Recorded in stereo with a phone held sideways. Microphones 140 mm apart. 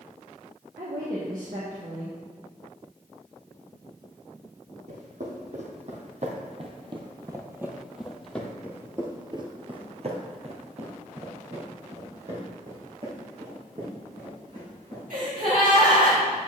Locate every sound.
0.8 s a woman speaking: 75° right (ahead or behind), 1.3 m
4.9 s footsteps: 60° right (ahead or behind), 2.5 m; by 8.5 s 5° left (ahead or behind), 1.5 m
8.6 s footsteps: 10° right (ahead or behind), 1.2 m; by 15.0 s 45° right (ahead or behind), 5 m
15.1 s a gasp: 75° right (ahead or behind), 2 m